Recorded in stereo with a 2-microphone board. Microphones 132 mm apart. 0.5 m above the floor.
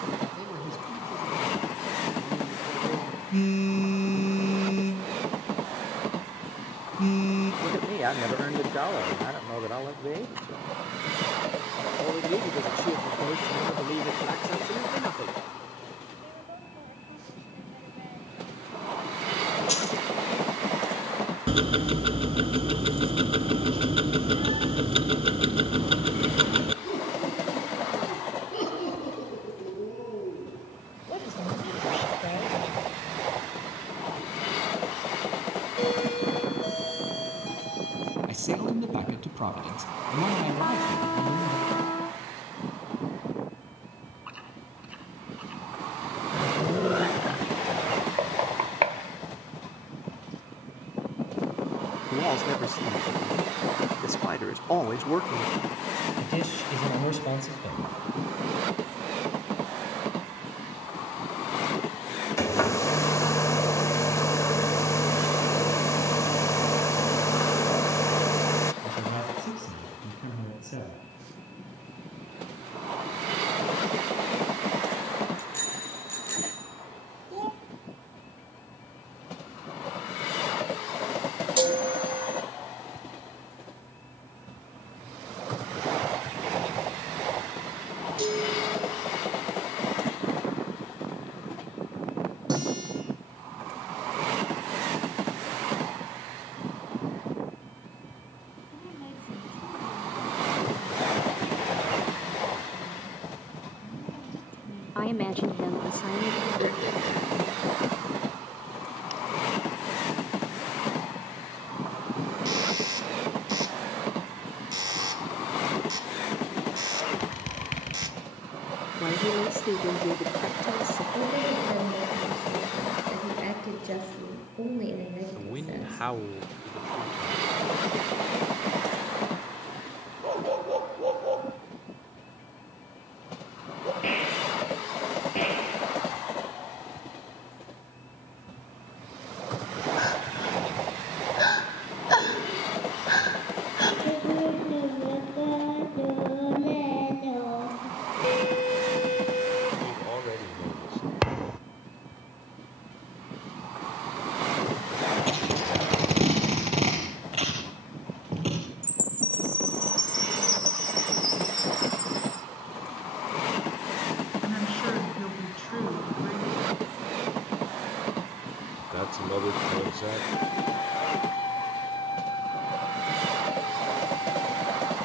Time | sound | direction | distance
0.4 | a man speaking | 35° right (ahead or behind) | 3.5 m
3.3 | a phone buzzing | 65° left (ahead or behind) | 2.5 m
7.6 | a man speaking | 15° right (ahead or behind) | 0.9 m
10.3 | a rattle | 15° right (ahead or behind) | 2.5 m
12.0 | a man speaking | 15° left (ahead or behind) | 1.1 m
16.2 | a woman speaking | 70° right (ahead or behind) | 3 m
19.7 | a dropped coin | 55° left (ahead or behind) | 0.8 m
21.5 | ticking | 45° right (ahead or behind) | 1.2 m
26.8 | laughter | 75° left (ahead or behind) | 9 m
31.1 | a woman speaking | 60° left (ahead or behind) | 2.5 m
35.8 | a doorbell | 50° left (ahead or behind) | 2.5 m
38.3 | a man speaking | 55° right (ahead or behind) | 3.5 m
40.6 | a trumpet | 35° left (ahead or behind) | 2 m
44.3 | chewing | 10° right (ahead or behind) | 4 m
48.0 | knocking | 50° right (ahead or behind) | 1.9 m
52.1 | a man speaking | 20° left (ahead or behind) | 1.2 m
56.2 | a man speaking | 65° left (ahead or behind) | 3 m
62.4 | a hair dryer | 25° left (ahead or behind) | 0.6 m
68.8 | a man speaking | 75° left (ahead or behind) | 4.5 m
75.3 | a bicycle bell | 20° left (ahead or behind) | 9.5 m
77.3 | a child speaking | 50° right (ahead or behind) | 1.1 m
81.6 | a chime | 40° right (ahead or behind) | 0.5 m
88.2 | a chime | 40° right (ahead or behind) | 1.3 m
92.5 | a guitar | 35° right (ahead or behind) | 7 m
98.7 | a woman speaking | 15° left (ahead or behind) | 3.5 m
105.0 | a woman speaking | 10° left (ahead or behind) | 1.2 m
106.6 | throat clearing | 65° right (ahead or behind) | 2.5 m
112.5 | a doorbell | 30° right (ahead or behind) | 1.9 m
117.1 | a squeak | 80° left | 1.6 m
119.0 | a woman speaking | 15° left (ahead or behind) | 1.3 m
121.2 | a woman speaking | 80° right | 9 m
125.3 | a man speaking | 5° right (ahead or behind) | 1.0 m
130.2 | a dog barking | 55° right (ahead or behind) | 4 m
134.0 | a gunshot | 75° left (ahead or behind) | 9 m
140.0 | crying | 30° left (ahead or behind) | 3.5 m
144.0 | singing | 55° left (ahead or behind) | 6 m
148.2 | a violin | 75° left (ahead or behind) | 0.9 m
149.8 | a man speaking | 50° left (ahead or behind) | 2 m
151.2 | a thud | 5° right (ahead or behind) | 0.7 m
155.3 | tape being pulled | 55° right (ahead or behind) | 6.5 m
158.8 | a chime | 35° left (ahead or behind) | 1.0 m
164.4 | a woman speaking | 5° left (ahead or behind) | 5.5 m
168.8 | a man speaking | 45° right (ahead or behind) | 1.3 m
170.3 | a flute | 40° left (ahead or behind) | 1.5 m